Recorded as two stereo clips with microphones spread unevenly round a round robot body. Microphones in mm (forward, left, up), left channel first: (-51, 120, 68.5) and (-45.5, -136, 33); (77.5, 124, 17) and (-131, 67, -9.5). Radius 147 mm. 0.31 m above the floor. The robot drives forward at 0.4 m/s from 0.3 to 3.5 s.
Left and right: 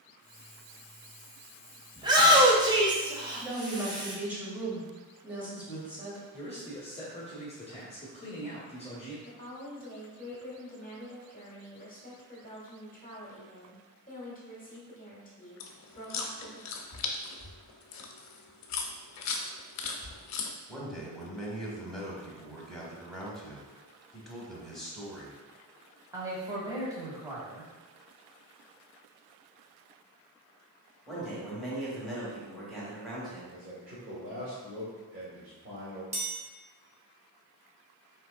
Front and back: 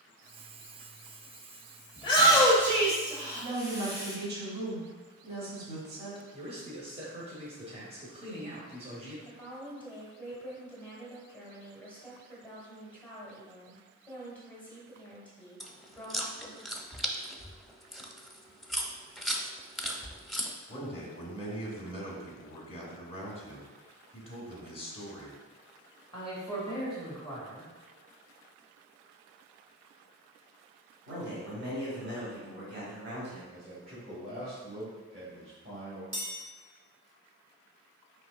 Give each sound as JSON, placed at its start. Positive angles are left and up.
{"t": 2.0, "sound": "a shout", "azimuth_deg": -45, "distance_m": 1.0}
{"t": 3.4, "sound": "a woman speaking", "azimuth_deg": -165, "distance_m": 1.7}
{"t": 6.3, "sound": "a man speaking", "azimuth_deg": 155, "distance_m": 1.1}
{"t": 9.2, "sound": "a woman speaking", "azimuth_deg": 105, "distance_m": 1.3}
{"t": 15.6, "sound": "chewing", "azimuth_deg": 110, "distance_m": 0.6}
{"t": 20.7, "sound": "a man speaking", "azimuth_deg": -15, "distance_m": 0.9}
{"t": 26.1, "sound": "a man speaking", "azimuth_deg": -50, "distance_m": 1.0}
{"t": 31.1, "sound": "a man speaking", "azimuth_deg": -175, "distance_m": 1.8}
{"t": 33.5, "sound": "a man speaking", "azimuth_deg": -115, "distance_m": 1.5}
{"t": 36.1, "sound": "a chime", "azimuth_deg": -145, "distance_m": 1.3}